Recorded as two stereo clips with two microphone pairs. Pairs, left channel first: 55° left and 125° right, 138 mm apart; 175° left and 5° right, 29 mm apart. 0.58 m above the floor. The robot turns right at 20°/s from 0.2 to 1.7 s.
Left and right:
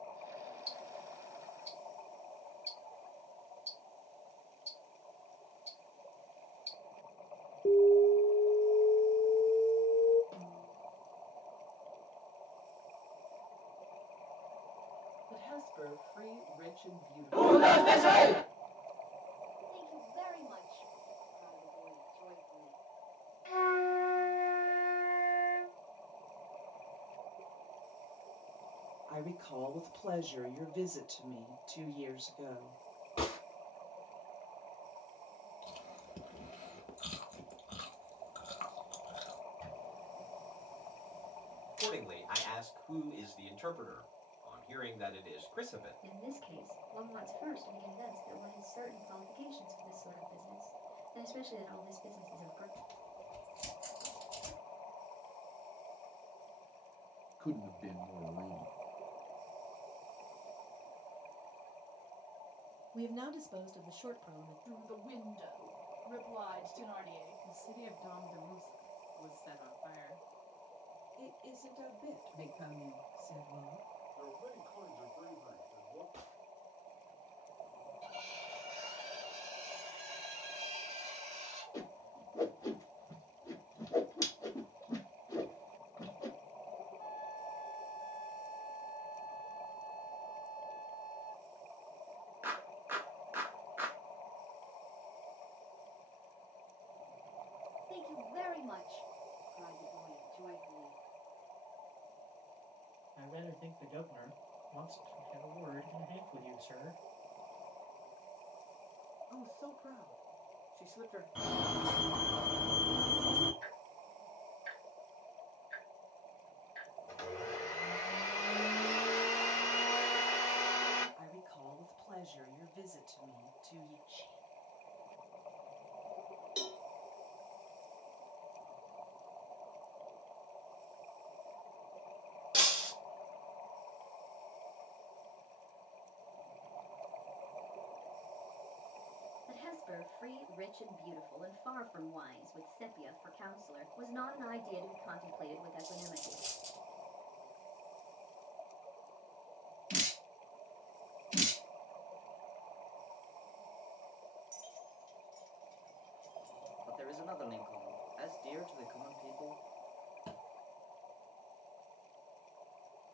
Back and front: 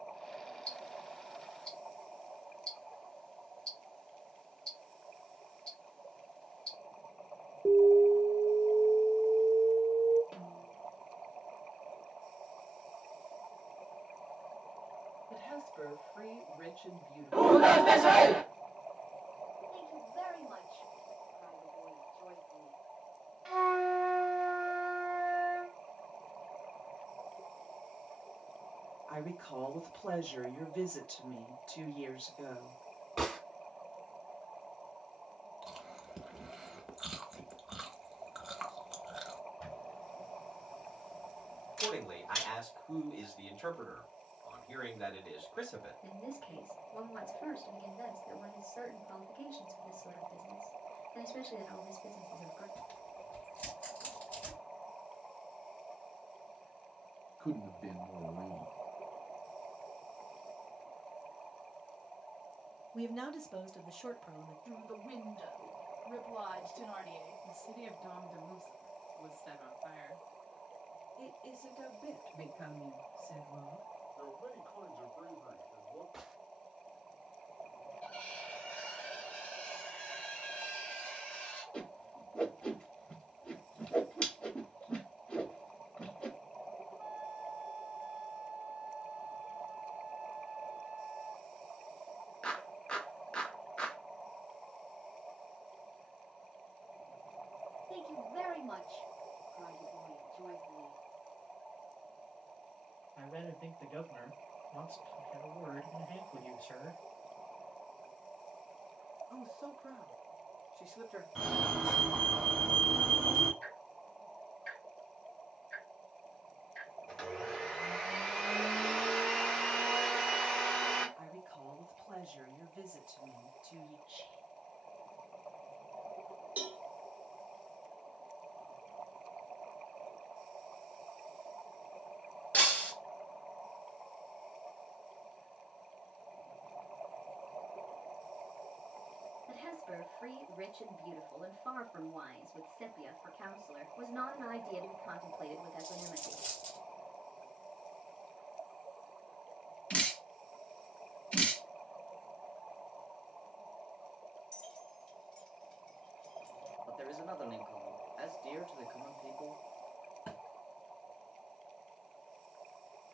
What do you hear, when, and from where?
0.7 s ticking: 150° right, 0.6 m; by 6.8 s 130° right, 0.6 m
7.7 s an alarm: 65° left, 0.6 m
10.3 s a snare drum: 75° right, 1.2 m
15.3 s a woman speaking: 165° left, 1.2 m
17.3 s a shout: 20° right, 0.6 m
19.7 s a woman speaking: 175° right, 1.4 m
23.4 s a flute: 70° left, 0.7 m
29.1 s a woman speaking: 150° right, 1.3 m
33.2 s a gunshot: 90° left, 0.7 m
35.6 s chewing: 70° left, 0.6 m
39.6 s a camera shutter: 115° right, 1.4 m
41.8 s a man speaking: 170° left, 1.4 m
46.0 s a woman speaking: 175° right, 1.5 m
52.8 s tearing paper: 170° right, 1.6 m
57.4 s a man speaking: 145° left, 0.6 m
62.9 s a woman speaking: 125° right, 0.6 m
64.7 s a woman speaking: 175° left, 1.4 m
67.4 s a woman speaking: 85° left, 0.8 m
71.2 s a woman speaking: 155° right, 1.6 m
74.2 s a man speaking: 175° right, 1.5 m
76.1 s a gunshot: 85° right, 0.6 m
78.0 s cutlery clinking: 155° right, 1.1 m
81.7 s a whoosh: 115° left, 0.7 m
87.0 s a flute: 50° left, 0.6 m
92.4 s a clap: 170° left, 0.6 m
97.9 s a woman speaking: 150° left, 1.1 m
103.2 s a man speaking: 155° right, 1.4 m
109.3 s a man speaking: 65° right, 0.7 m
111.3 s a fire alarm: 40° right, 1.7 m
113.6 s ticking: 140° left, 1.4 m
117.1 s a blender: 105° left, 1.3 m
121.2 s a woman speaking: 35° right, 1.3 m
124.1 s whispering: 5° left, 1.3 m
126.6 s a cowbell: 35° right, 0.6 m
132.5 s breaking glass: 170° right, 1.3 m
139.5 s a woman speaking: 15° right, 0.8 m
145.8 s a dropped coin: 130° right, 1.2 m
149.9 s dripping: 145° right, 0.6 m
154.5 s keys jangling: 125° right, 0.9 m
156.9 s a man speaking: 40° right, 0.7 m
160.3 s a thud: 175° right, 1.5 m